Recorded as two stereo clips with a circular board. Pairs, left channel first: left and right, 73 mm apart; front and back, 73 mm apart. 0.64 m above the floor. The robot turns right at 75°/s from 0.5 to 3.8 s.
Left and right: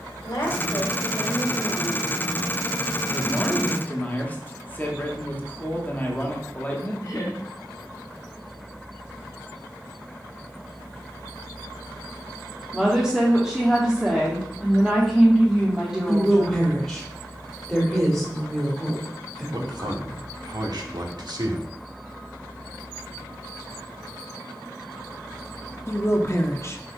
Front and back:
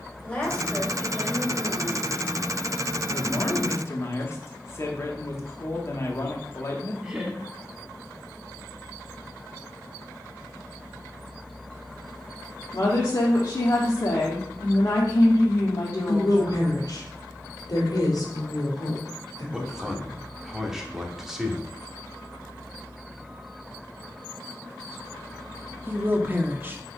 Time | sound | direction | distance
0.2 | a woman speaking | 70° left | 2 m
3.1 | a man speaking | 20° right | 1.2 m
7.0 | laughter | 105° left | 1.5 m
12.7 | a woman speaking | 10° right | 1.0 m
16.1 | a woman speaking | 5° left | 2 m
19.5 | a man speaking | 95° right | 1.1 m
25.9 | a woman speaking | 125° left | 0.8 m